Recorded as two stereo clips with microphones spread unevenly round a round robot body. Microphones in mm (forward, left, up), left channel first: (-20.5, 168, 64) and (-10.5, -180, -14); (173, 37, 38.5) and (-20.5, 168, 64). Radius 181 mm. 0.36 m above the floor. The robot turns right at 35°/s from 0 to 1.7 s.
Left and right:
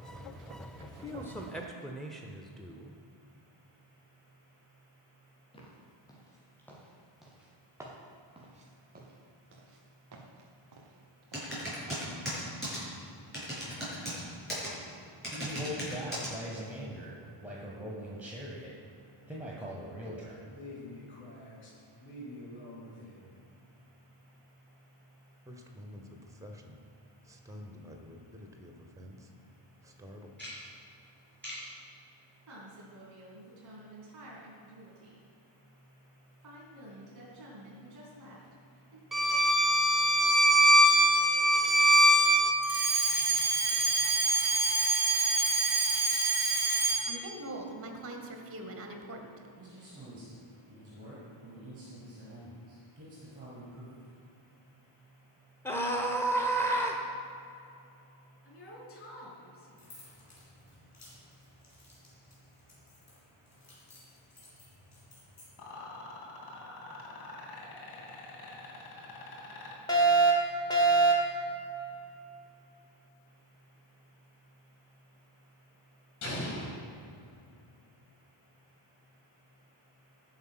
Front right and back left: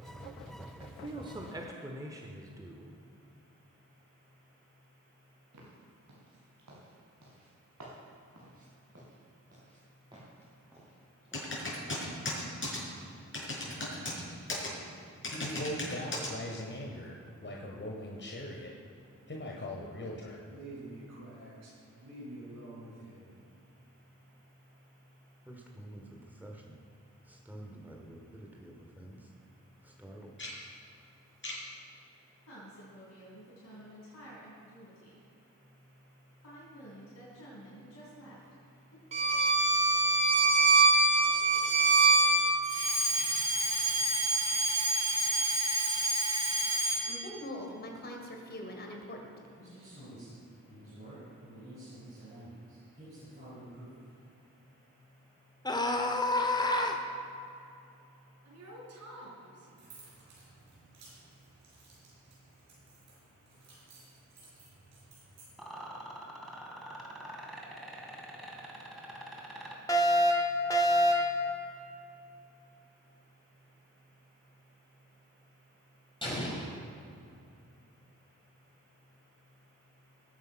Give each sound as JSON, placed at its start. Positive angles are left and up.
{"t": 0.8, "sound": "a man speaking", "azimuth_deg": -175, "distance_m": 0.9}
{"t": 5.5, "sound": "footsteps", "azimuth_deg": 165, "distance_m": 5.0}
{"t": 11.3, "sound": "typing on a keyboard", "azimuth_deg": 0, "distance_m": 5.0}
{"t": 15.3, "sound": "a man speaking", "azimuth_deg": -10, "distance_m": 1.6}
{"t": 20.5, "sound": "a man speaking", "azimuth_deg": 155, "distance_m": 6.0}
{"t": 25.4, "sound": "a man speaking", "azimuth_deg": -125, "distance_m": 1.4}
{"t": 30.4, "sound": "ticking", "azimuth_deg": 0, "distance_m": 4.5}
{"t": 32.5, "sound": "a woman speaking", "azimuth_deg": -60, "distance_m": 3.5}
{"t": 39.1, "sound": "a violin", "azimuth_deg": -160, "distance_m": 1.1}
{"t": 42.6, "sound": "a fire alarm", "azimuth_deg": -145, "distance_m": 4.5}
{"t": 47.1, "sound": "a woman speaking", "azimuth_deg": -65, "distance_m": 1.8}
{"t": 49.6, "sound": "a man speaking", "azimuth_deg": -145, "distance_m": 5.5}
{"t": 55.6, "sound": "a scream", "azimuth_deg": -15, "distance_m": 1.0}
{"t": 58.5, "sound": "a woman speaking", "azimuth_deg": 150, "distance_m": 4.0}
{"t": 59.8, "sound": "keys jangling", "azimuth_deg": 165, "distance_m": 5.0}
{"t": 65.6, "sound": "a rattle", "azimuth_deg": 55, "distance_m": 3.0}
{"t": 69.9, "sound": "a fire alarm", "azimuth_deg": 0, "distance_m": 2.0}
{"t": 76.2, "sound": "an explosion", "azimuth_deg": 35, "distance_m": 5.0}